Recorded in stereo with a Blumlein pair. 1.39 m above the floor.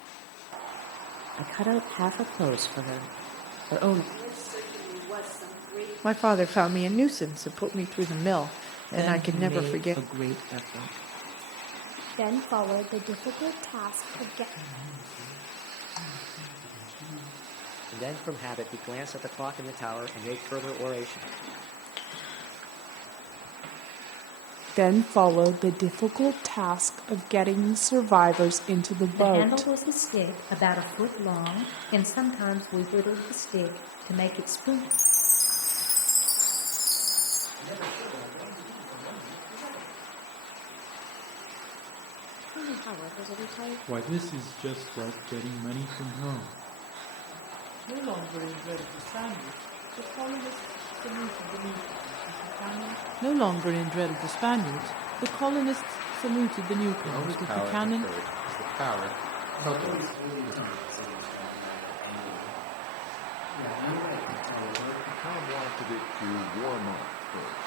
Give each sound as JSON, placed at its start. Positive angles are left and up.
{"t": 1.4, "sound": "a woman speaking", "azimuth_deg": -50, "distance_m": 0.7}
{"t": 4.1, "sound": "a woman speaking", "azimuth_deg": -40, "distance_m": 4.5}
{"t": 6.0, "sound": "a woman speaking", "azimuth_deg": 0, "distance_m": 0.7}
{"t": 8.9, "sound": "a woman speaking", "azimuth_deg": -45, "distance_m": 0.7}
{"t": 12.2, "sound": "a woman speaking", "azimuth_deg": -55, "distance_m": 0.7}
{"t": 14.6, "sound": "a man speaking", "azimuth_deg": -5, "distance_m": 4.0}
{"t": 17.9, "sound": "a man speaking", "azimuth_deg": 5, "distance_m": 1.0}
{"t": 24.8, "sound": "a woman speaking", "azimuth_deg": -35, "distance_m": 0.5}
{"t": 29.1, "sound": "a woman speaking", "azimuth_deg": 60, "distance_m": 1.0}
{"t": 34.9, "sound": "a chime", "azimuth_deg": 10, "distance_m": 1.8}
{"t": 37.6, "sound": "a man speaking", "azimuth_deg": -60, "distance_m": 5.5}
{"t": 42.5, "sound": "a woman speaking", "azimuth_deg": 45, "distance_m": 1.3}
{"t": 43.9, "sound": "a man speaking", "azimuth_deg": -15, "distance_m": 1.4}
{"t": 47.9, "sound": "a woman speaking", "azimuth_deg": -40, "distance_m": 2.5}
{"t": 53.2, "sound": "a woman speaking", "azimuth_deg": -15, "distance_m": 0.6}
{"t": 57.0, "sound": "a man speaking", "azimuth_deg": -15, "distance_m": 1.7}
{"t": 59.6, "sound": "a man speaking", "azimuth_deg": 60, "distance_m": 2.0}
{"t": 65.2, "sound": "a man speaking", "azimuth_deg": 40, "distance_m": 1.0}